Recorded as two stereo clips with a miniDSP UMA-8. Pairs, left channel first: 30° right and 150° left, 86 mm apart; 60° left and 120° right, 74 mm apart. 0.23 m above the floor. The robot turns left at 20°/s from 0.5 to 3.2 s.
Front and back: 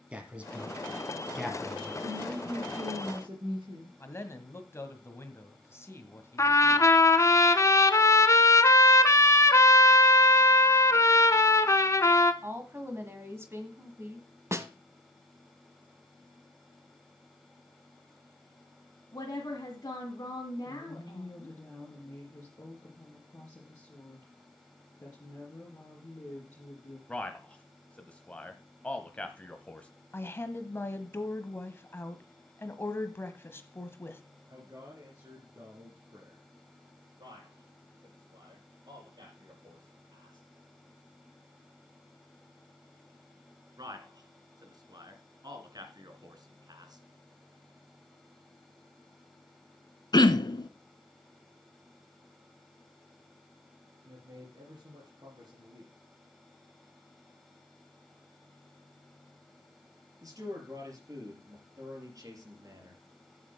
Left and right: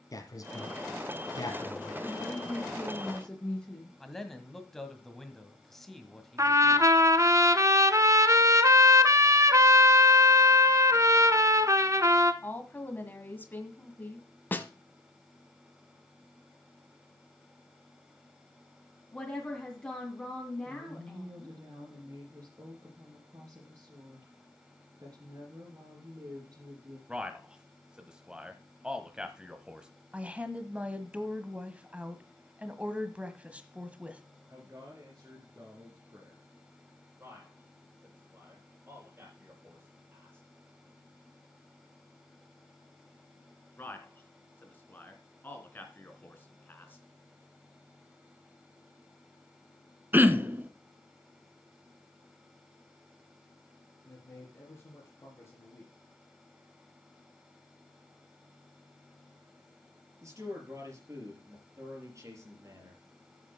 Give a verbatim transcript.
Catherine's coming. Catherine. Lenin looked out of the window to see what he would do. All preliminaries being complete. Whatever has gone wrong now, Anne? He kneeled down and made his oath upon the cross of the sword, that never while he lived he would be. Ride off, said the squire. I'll look after your horse. I handed my adored wife out and ordered breakfast forthwith. How God answered Donald's prayer. Ride, said the squire. I'll look after your horse. Ride off, said the squire. I'll look after your horse and pass. We've made ever so much progress in a week. The steward brought his food in a thoroughly chastened manner.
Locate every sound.
0.1 s a man speaking: 75° left, 1.6 m; by 1.9 s 45° left, 1.6 m
2.0 s a woman speaking: 160° left, 4.5 m; by 3.9 s 135° left, 4.5 m
4.0 s a man speaking: 25° right, 1.7 m
6.4 s a trumpet: 80° right, 0.8 m
12.4 s a woman speaking: 110° left, 1.8 m
14.5 s a snare drum: 110° left, 0.9 m
19.1 s a woman speaking: 10° right, 1.9 m
20.6 s a woman speaking: 90° right, 3 m
27.1 s a man speaking: 70° right, 1.1 m
30.1 s a woman speaking: 65° right, 1.1 m
34.5 s a man speaking: 165° right, 3.5 m
37.2 s a man speaking: straight behind, 6 m
43.8 s a man speaking: 120° left, 2.5 m
50.1 s throat clearing: 60° right, 0.7 m
54.0 s a man speaking: 110° left, 4 m
60.2 s a man speaking: 165° right, 5 m